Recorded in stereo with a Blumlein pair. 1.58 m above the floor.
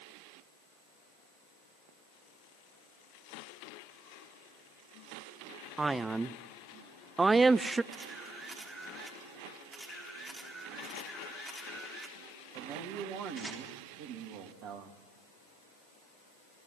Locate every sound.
5.8 s a man speaking: 10° right, 0.5 m
7.9 s a camera shutter: 15° right, 4 m
12.6 s a man speaking: 40° right, 2.5 m